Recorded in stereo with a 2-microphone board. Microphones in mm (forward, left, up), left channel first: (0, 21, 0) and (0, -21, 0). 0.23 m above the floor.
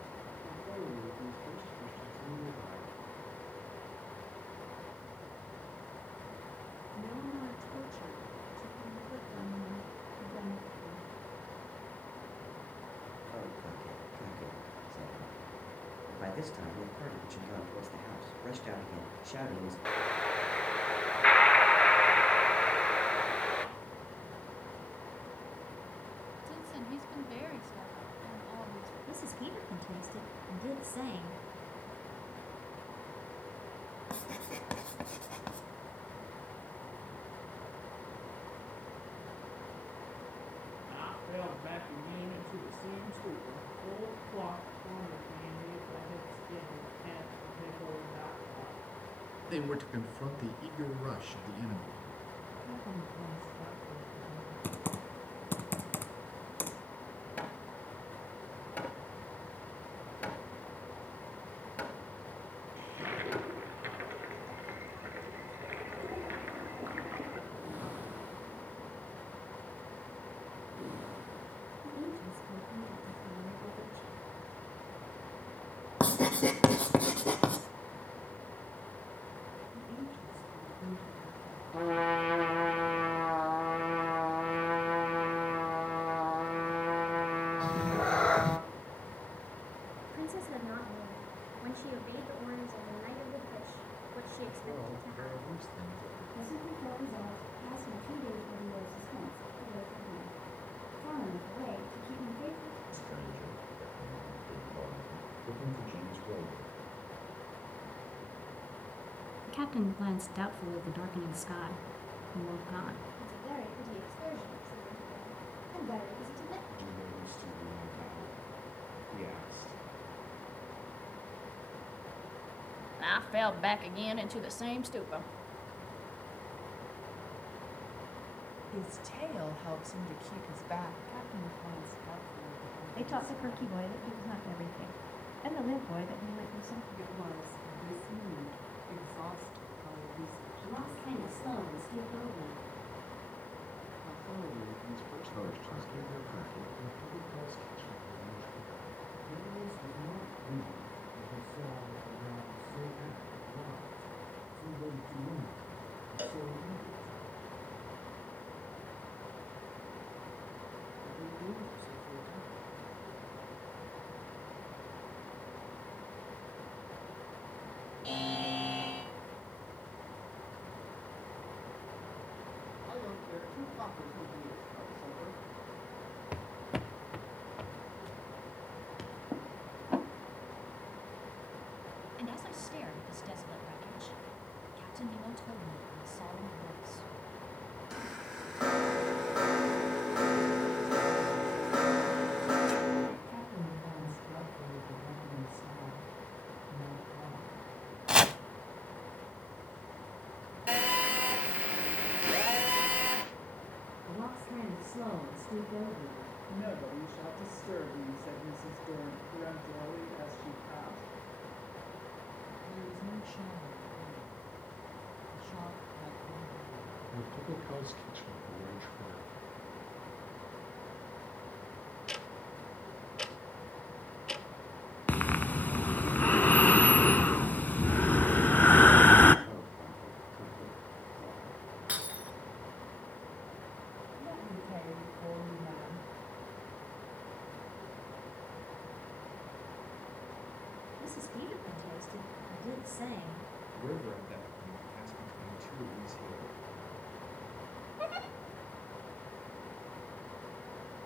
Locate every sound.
0.4 s a man speaking: 50° right (ahead or behind), 6.5 m
6.9 s a woman speaking: 15° left (ahead or behind), 9.5 m
13.3 s a man speaking: 5° right (ahead or behind), 5 m
19.9 s an explosion: 25° left (ahead or behind), 1.7 m
26.5 s a woman speaking: centre (ahead or behind), 1.3 m
29.1 s a woman speaking: 50° right (ahead or behind), 2.5 m
34.1 s writing: 30° left (ahead or behind), 1.5 m
40.9 s a woman speaking: 75° right (ahead or behind), 6 m
43.8 s a woman speaking: 30° right (ahead or behind), 4 m
49.5 s a man speaking: 10° right (ahead or behind), 3 m
52.5 s a woman speaking: 15° right (ahead or behind), 9 m
54.6 s typing on a keyboard: 50° left (ahead or behind), 1.3 m
57.4 s hammering: 35° left (ahead or behind), 2.5 m
62.8 s a toilet flushing: 70° right (ahead or behind), 3.5 m
67.5 s a whoosh: 45° right (ahead or behind), 3.5 m
71.8 s a woman speaking: 70° right (ahead or behind), 4 m
76.0 s writing: 35° left (ahead or behind), 1.9 m
79.7 s a woman speaking: 20° left (ahead or behind), 7.5 m
81.7 s a trumpet: 5° left (ahead or behind), 3 m
87.6 s a cat meowing: 25° left (ahead or behind), 0.7 m
90.1 s a woman speaking: 70° right (ahead or behind), 3 m
94.4 s a man speaking: 25° left (ahead or behind), 3.5 m
96.3 s a woman speaking: 40° left (ahead or behind), 7.5 m
102.9 s a man speaking: 55° right (ahead or behind), 6.5 m
109.5 s a woman speaking: 5° right (ahead or behind), 2 m
113.2 s a woman speaking: 5° left (ahead or behind), 9 m
116.7 s a man speaking: 40° right (ahead or behind), 4.5 m
123.0 s a woman speaking: 5° right (ahead or behind), 1.1 m
128.7 s a woman speaking: 10° left (ahead or behind), 1.4 m
131.0 s a woman speaking: 45° left (ahead or behind), 1.5 m
133.0 s a woman speaking: 40° left (ahead or behind), 1.3 m
137.0 s a woman speaking: 40° right (ahead or behind), 2.5 m
140.6 s a woman speaking: 20° left (ahead or behind), 8.5 m
144.0 s a man speaking: 25° left (ahead or behind), 3 m
145.3 s a man speaking: 45° left (ahead or behind), 3 m
146.8 s a man speaking: 35° left (ahead or behind), 2.5 m
149.3 s a man speaking: 35° right (ahead or behind), 5 m
156.2 s a cowbell: 45° right (ahead or behind), 1.0 m
161.1 s a man speaking: 60° right (ahead or behind), 4 m
168.0 s a buzzer: 20° left (ahead or behind), 7 m
172.9 s a man speaking: centre (ahead or behind), 8 m
176.3 s footsteps: 35° right (ahead or behind), 0.6 m; by 179.2 s 10° left (ahead or behind), 4 m
179.3 s dishes clattering: 35° right (ahead or behind), 0.8 m
182.2 s a woman speaking: 15° left (ahead or behind), 1.5 m
187.9 s a chime: 10° right (ahead or behind), 8 m
193.2 s a woman speaking: 30° right (ahead or behind), 6.5 m
198.1 s chopping: 20° right (ahead or behind), 0.7 m
200.7 s a phone buzzing: 40° right (ahead or behind), 3 m
204.1 s a woman speaking: 70° right (ahead or behind), 3.5 m
206.5 s a woman speaking: 55° left (ahead or behind), 3.5 m
212.7 s a woman speaking: 10° left (ahead or behind), 1.7 m
217.1 s a man speaking: 40° right (ahead or behind), 3 m
222.1 s ticking: 15° left (ahead or behind), 0.9 m
225.1 s breathing: 45° left (ahead or behind), 0.7 m
229.4 s a man speaking: 30° left (ahead or behind), 8.5 m
231.9 s breaking glass: 40° right (ahead or behind), 1.8 m
234.2 s a woman speaking: 75° right (ahead or behind), 7.5 m
241.0 s a woman speaking: 65° right (ahead or behind), 4 m
243.8 s a man speaking: 15° right (ahead or behind), 5 m
248.0 s a giggle: 40° right (ahead or behind), 4 m